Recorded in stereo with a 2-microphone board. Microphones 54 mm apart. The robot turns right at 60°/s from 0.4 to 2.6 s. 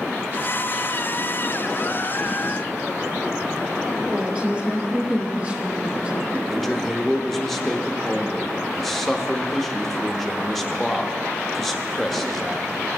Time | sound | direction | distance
4.1 | a woman speaking | 20° right (ahead or behind) | 1.1 m
6.5 | a man speaking | centre (ahead or behind) | 0.7 m